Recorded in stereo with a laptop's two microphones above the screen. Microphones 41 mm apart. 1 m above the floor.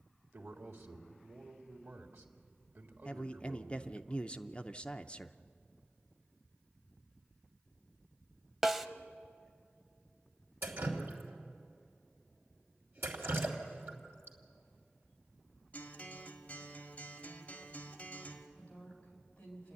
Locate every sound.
0.3 s a man speaking: 75° right (ahead or behind), 2.0 m
3.0 s a man speaking: 25° left (ahead or behind), 0.5 m
8.6 s a snare drum: 10° right (ahead or behind), 0.8 m
10.6 s dripping: 65° right (ahead or behind), 2.5 m
15.7 s a guitar: 35° left (ahead or behind), 1.6 m
18.6 s a woman speaking: 25° left (ahead or behind), 5 m